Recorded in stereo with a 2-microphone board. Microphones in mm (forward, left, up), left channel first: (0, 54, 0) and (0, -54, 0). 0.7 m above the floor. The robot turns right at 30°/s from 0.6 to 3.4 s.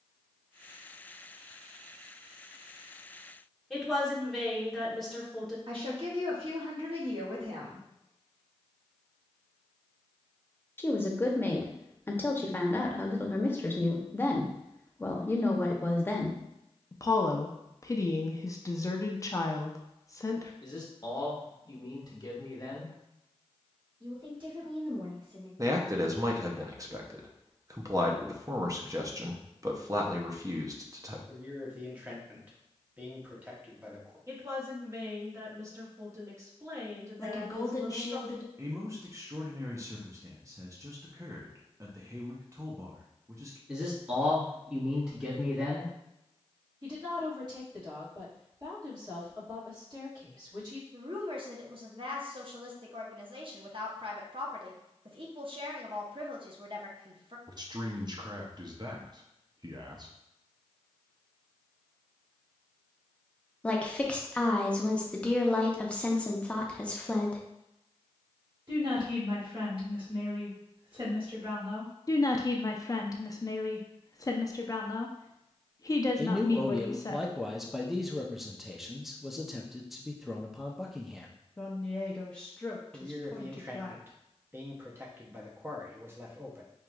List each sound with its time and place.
3.7 s a woman speaking: centre (ahead or behind), 1.4 m
5.7 s a woman speaking: 55° right (ahead or behind), 1.3 m
10.8 s a woman speaking: 20° left (ahead or behind), 0.7 m
16.9 s a woman speaking: 30° left (ahead or behind), 0.5 m
20.6 s a man speaking: 40° left (ahead or behind), 1.0 m
24.0 s a woman speaking: 50° right (ahead or behind), 1.9 m
25.6 s a man speaking: 30° right (ahead or behind), 0.6 m
31.3 s a man speaking: 15° right (ahead or behind), 1.0 m
34.3 s a woman speaking: 30° right (ahead or behind), 1.0 m
37.2 s a woman speaking: 30° left (ahead or behind), 0.8 m
38.6 s a man speaking: 30° right (ahead or behind), 0.7 m
43.7 s a man speaking: 15° right (ahead or behind), 1.5 m
46.8 s a woman speaking: 40° right (ahead or behind), 1.6 m
50.9 s a woman speaking: 50° right (ahead or behind), 0.9 m
57.5 s a man speaking: 40° right (ahead or behind), 0.5 m
63.6 s a woman speaking: 10° left (ahead or behind), 0.6 m
68.7 s a woman speaking: 55° right (ahead or behind), 1.9 m
72.1 s a woman speaking: 30° left (ahead or behind), 0.5 m
76.2 s a man speaking: centre (ahead or behind), 0.5 m
81.6 s a woman speaking: 10° left (ahead or behind), 0.6 m
82.9 s a man speaking: 20° right (ahead or behind), 0.6 m